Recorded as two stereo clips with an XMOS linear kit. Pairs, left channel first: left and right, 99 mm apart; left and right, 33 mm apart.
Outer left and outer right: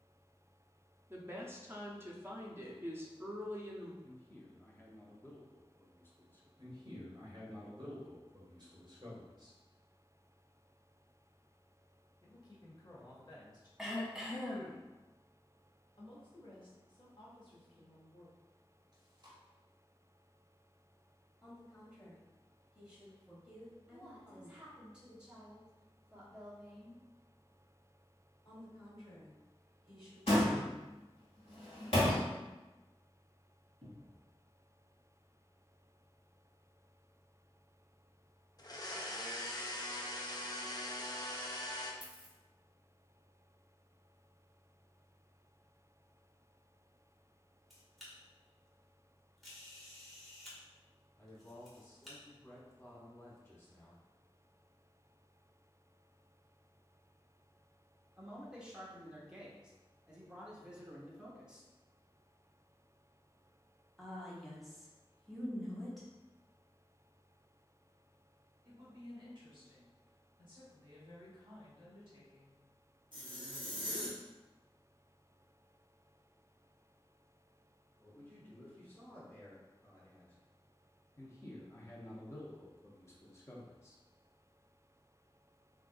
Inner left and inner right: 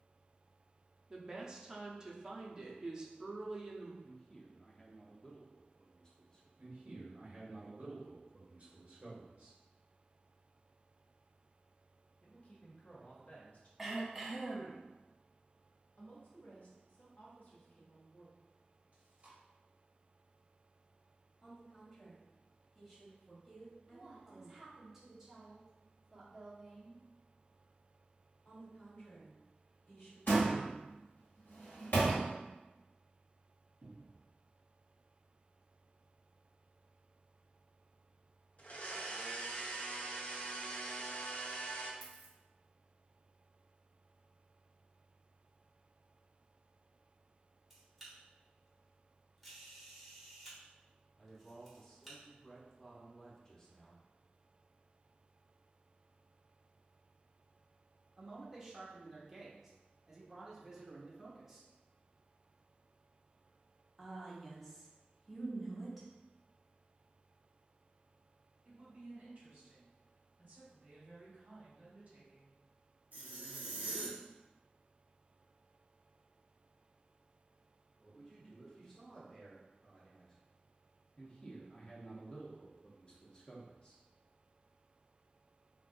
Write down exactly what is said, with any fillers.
The best time to find it is early in the morning. Here I have not a little hope of useful discoveries. And here I have not a little hope of useful discoveries. It will keep him curl off best. Amongst the rest, some officers came on board. On the contrary, he should forgive and what has happened to the child, thought Belvane. On the contrary, he should I evolved a slightly bright thought on life just now. A moment they sharpened their gaze as he brought his visitor into focus. Ah, yes. You knew it. It would be an interesting and certainly a very kind undertaking. What would you do if you saw a bear? I asked. And here I had not a little hope of useful discoveries.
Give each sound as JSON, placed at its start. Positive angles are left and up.
{"t": 1.1, "sound": "a woman speaking", "side_deg": -25, "distance_m": 0.7}
{"t": 4.0, "sound": "a man speaking", "side_deg": 20, "distance_m": 0.6}
{"t": 6.6, "sound": "a man speaking", "side_deg": -45, "distance_m": 1.8}
{"t": 12.2, "sound": "a man speaking", "side_deg": 45, "distance_m": 1.1}
{"t": 13.8, "sound": "throat clearing", "side_deg": -5, "distance_m": 0.8}
{"t": 16.0, "sound": "a woman speaking", "side_deg": 55, "distance_m": 1.3}
{"t": 18.9, "sound": "chewing", "side_deg": -45, "distance_m": 1.4}
{"t": 21.4, "sound": "a woman speaking", "side_deg": 5, "distance_m": 0.9}
{"t": 23.9, "sound": "a woman speaking", "side_deg": -10, "distance_m": 1.4}
{"t": 28.4, "sound": "a woman speaking", "side_deg": 50, "distance_m": 2.0}
{"t": 30.3, "sound": "a door slam", "side_deg": 75, "distance_m": 1.4}
{"t": 33.8, "sound": "a cupboard door", "side_deg": -80, "distance_m": 1.7}
{"t": 38.6, "sound": "a blender", "side_deg": 40, "distance_m": 0.5}
{"t": 42.0, "sound": "a dropped coin", "side_deg": -10, "distance_m": 1.9}
{"t": 47.7, "sound": "a camera shutter", "side_deg": 0, "distance_m": 1.1}
{"t": 51.2, "sound": "a man speaking", "side_deg": 25, "distance_m": 1.2}
{"t": 58.2, "sound": "a man speaking", "side_deg": -10, "distance_m": 1.0}
{"t": 64.0, "sound": "a woman speaking", "side_deg": 0, "distance_m": 1.0}
{"t": 68.6, "sound": "a woman speaking", "side_deg": -45, "distance_m": 1.8}
{"t": 73.1, "sound": "a zipper", "side_deg": -50, "distance_m": 1.3}
{"t": 78.0, "sound": "a man speaking", "side_deg": 20, "distance_m": 1.6}
{"t": 81.2, "sound": "a man speaking", "side_deg": 30, "distance_m": 0.8}